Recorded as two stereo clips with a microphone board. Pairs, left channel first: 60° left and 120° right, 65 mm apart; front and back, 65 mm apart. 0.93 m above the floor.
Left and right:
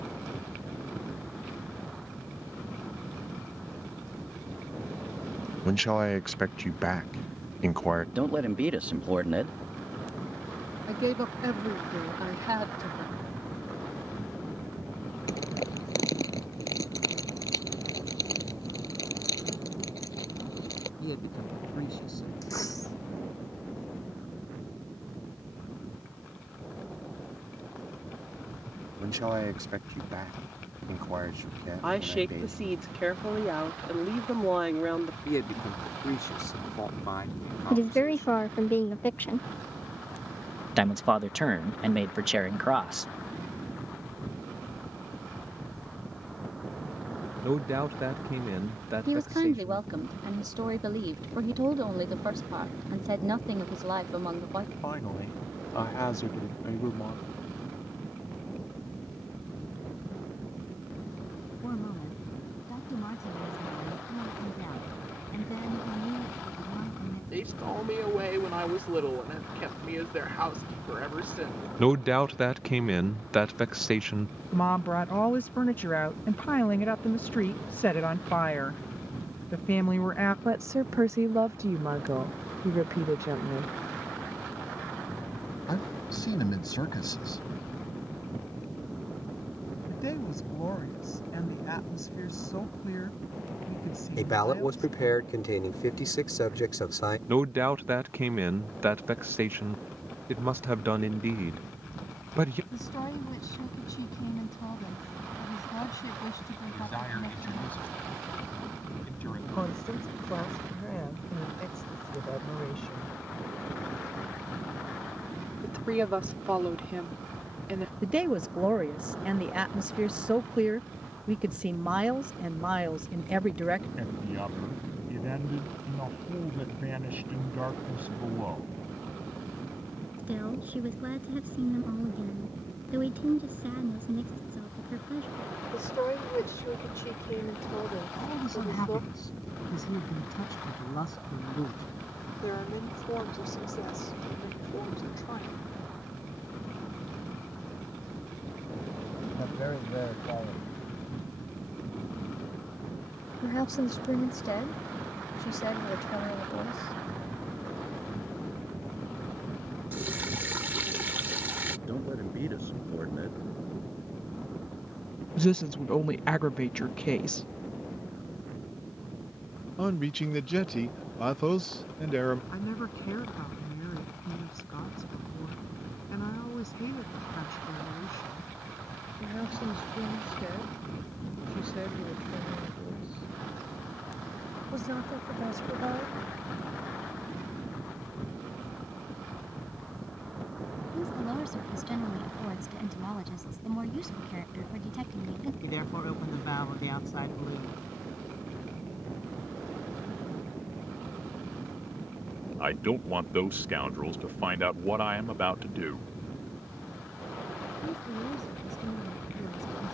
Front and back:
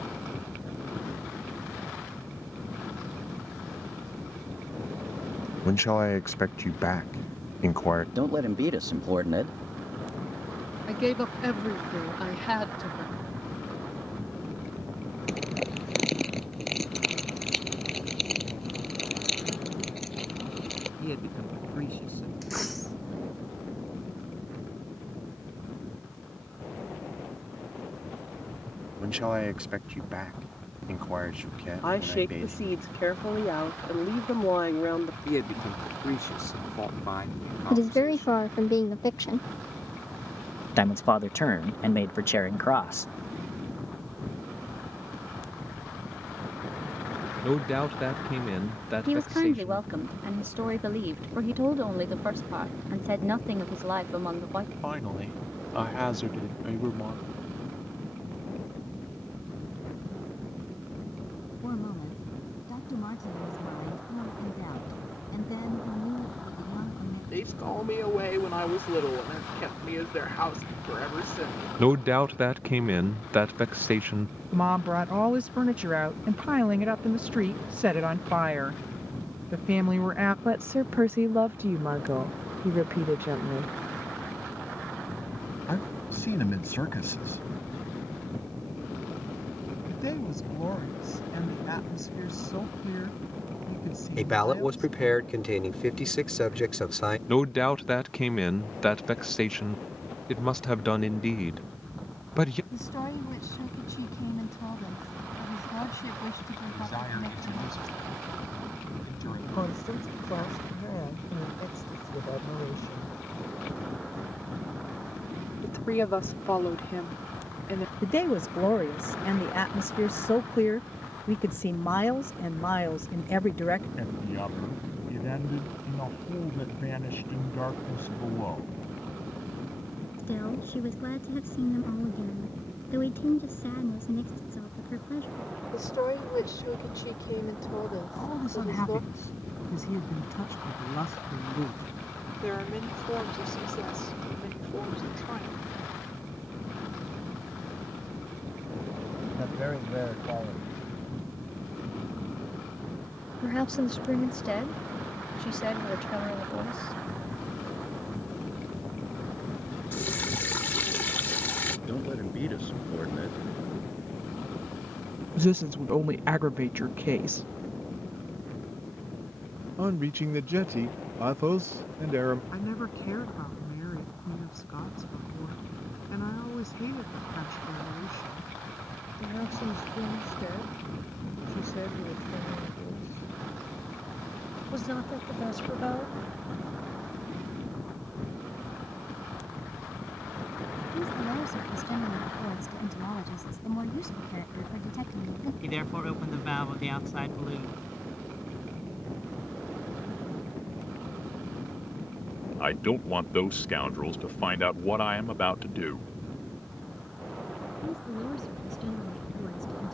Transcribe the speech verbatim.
When shall I expect you back? Inquired. Don't let him beat us, implored Ned. I gave up everything I had to him. He had become capricious. When shall I expect you back? Inquired Chouquet. I shake I the seeds carefully out and leave them lying around the... He had become capricious and fault-finding. It is very far from being a fiction. Diamond's father turned and made for Charing Cross. No doubt that came in, that He was vexation. kindly welcomed, and his story believed, for he told only the first part, and said nothing of his life among the white. Finally, I hazarded a remark. For a moment, Doctor Martinez's mind flowed in doubt, and then he knew it was not connected. They stole me away when I was little, and have kept me as their housekeeper ever since. No doubt that came in, that vexation. The mob brought all his furniture out, and piling it up in the street, set it on fire. The family were out. But Sir Percy loved you, Margot, he repeated gently. I've seen him in circuses. The day was glorious, and the atmosphere so clear we could see. A ballot was prepared containing fifty-six subjects of science. No doubt that came in, that vexation. It must have done indeed. But yet the story which Shokichi came and told us, that his lordship wished to break up the connection. Constance clasped her hand in an ecstasy of admiration. The three of us followed him. And the day was glorious, and the atmosphere so clear we could see miles and miles in every direction. At the upper, it ended in a hole that vanished in darkness below. Still, she was glad to have seen them all again, though a tinge of sadness mixed itself with her pleasure. The story which Shokichi came and told us. All this unhappiness, because he had been touched with a lust for loot. There are many forms of success, many forms of triumph. A very rare quality. Perhaps in the spring instead, she said with a tremor in the voice. Don't let him beat us, implored Ned. Resistance would only aggravate your case. On reaching the jetty, Athos and Aramis... I never cared about Mary, Queen of Scots, before, and I always hated the French Revolution. Perhaps in the spring instead, she said with a tremor in her voice. Was not that the Vesper ballad? Since the lower surface generally affords to entomologists the more useful character for detecting the afflicted. He therefore opened the valve of the outside balloon. I don't want those scoundrels to find out what I am about to do. Since the lower surface generally affords to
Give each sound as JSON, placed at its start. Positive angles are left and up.
{"t": 5.7, "sound": "a man speaking", "azimuth_deg": -25}
{"t": 8.2, "sound": "a man speaking", "azimuth_deg": 170}
{"t": 10.9, "sound": "a woman speaking", "azimuth_deg": -90}
{"t": 15.3, "sound": "crushing", "azimuth_deg": 85}
{"t": 21.0, "sound": "a man speaking", "azimuth_deg": 60}
{"t": 22.4, "sound": "a dropped coin", "azimuth_deg": 90}
{"t": 29.0, "sound": "a man speaking", "azimuth_deg": -105}
{"t": 31.8, "sound": "a woman speaking", "azimuth_deg": -40}
{"t": 35.2, "sound": "a man speaking", "azimuth_deg": 30}
{"t": 37.7, "sound": "a woman speaking", "azimuth_deg": 5}
{"t": 40.8, "sound": "a man speaking", "azimuth_deg": -35}
{"t": 47.4, "sound": "a man speaking", "azimuth_deg": -85}
{"t": 49.1, "sound": "a woman speaking", "azimuth_deg": -125}
{"t": 54.8, "sound": "a woman speaking", "azimuth_deg": 95}
{"t": 61.6, "sound": "a woman speaking", "azimuth_deg": 20}
{"t": 67.3, "sound": "a man speaking", "azimuth_deg": -55}
{"t": 71.8, "sound": "a man speaking", "azimuth_deg": 165}
{"t": 74.5, "sound": "a woman speaking", "azimuth_deg": 115}
{"t": 80.5, "sound": "a woman speaking", "azimuth_deg": -140}
{"t": 85.7, "sound": "a man speaking", "azimuth_deg": 50}
{"t": 89.9, "sound": "a woman speaking", "azimuth_deg": 30}
{"t": 94.2, "sound": "a man speaking", "azimuth_deg": 80}
{"t": 97.3, "sound": "a man speaking", "azimuth_deg": -80}
{"t": 102.7, "sound": "a woman speaking", "azimuth_deg": 35}
{"t": 106.7, "sound": "a man speaking", "azimuth_deg": 0}
{"t": 109.5, "sound": "a woman speaking", "azimuth_deg": -20}
{"t": 115.6, "sound": "a woman speaking", "azimuth_deg": -50}
{"t": 118.0, "sound": "a woman speaking", "azimuth_deg": -45}
{"t": 124.0, "sound": "a man speaking", "azimuth_deg": -55}
{"t": 130.2, "sound": "a woman speaking", "azimuth_deg": -55}
{"t": 135.7, "sound": "a woman speaking", "azimuth_deg": 20}
{"t": 138.0, "sound": "a man speaking", "azimuth_deg": 45}
{"t": 142.4, "sound": "a woman speaking", "azimuth_deg": 75}
{"t": 149.2, "sound": "a man speaking", "azimuth_deg": 90}
{"t": 153.4, "sound": "a woman speaking", "azimuth_deg": 75}
{"t": 159.9, "sound": "a running tap", "azimuth_deg": -60}
{"t": 161.9, "sound": "a man speaking", "azimuth_deg": -70}
{"t": 165.4, "sound": "a woman speaking", "azimuth_deg": 135}
{"t": 169.8, "sound": "a man speaking", "azimuth_deg": 145}
{"t": 172.5, "sound": "a woman speaking", "azimuth_deg": 30}
{"t": 179.2, "sound": "a woman speaking", "azimuth_deg": -45}
{"t": 184.7, "sound": "a woman speaking", "azimuth_deg": -85}
{"t": 190.9, "sound": "a woman speaking", "azimuth_deg": -35}
{"t": 195.6, "sound": "a man speaking", "azimuth_deg": 85}
{"t": 202.6, "sound": "a man speaking", "azimuth_deg": -65}
{"t": 207.8, "sound": "a woman speaking", "azimuth_deg": 85}